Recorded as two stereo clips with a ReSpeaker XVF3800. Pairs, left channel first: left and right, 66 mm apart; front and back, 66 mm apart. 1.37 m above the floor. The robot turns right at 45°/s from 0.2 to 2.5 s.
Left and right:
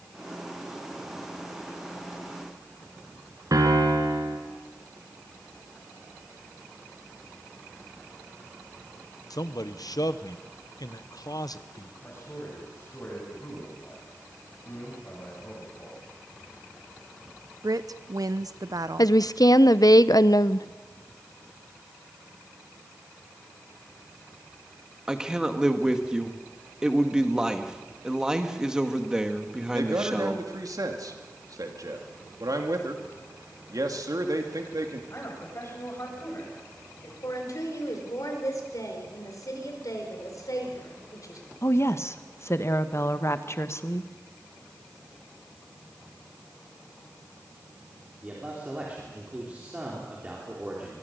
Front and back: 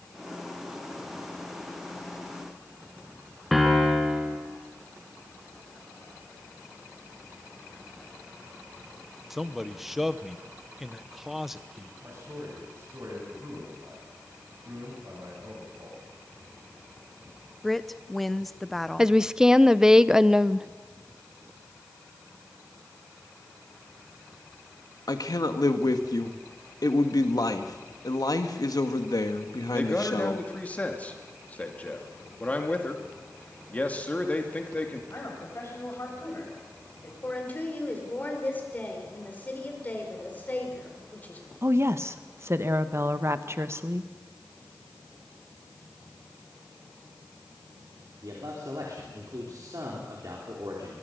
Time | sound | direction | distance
3.5 | a piano | 90° right | 3 m
9.3 | a man speaking | 95° left | 0.8 m
12.0 | a man speaking | 140° left | 8.5 m
17.6 | a woman speaking | 90° right | 0.8 m
19.0 | a woman speaking | 100° left | 0.6 m
25.1 | a man speaking | 10° right | 1.9 m
29.7 | a man speaking | 65° right | 2.5 m
35.1 | a man speaking | 45° left | 7 m
37.2 | a woman speaking | 65° left | 5 m
41.6 | a woman speaking | 135° left | 1.2 m
48.2 | a man speaking | 155° right | 4 m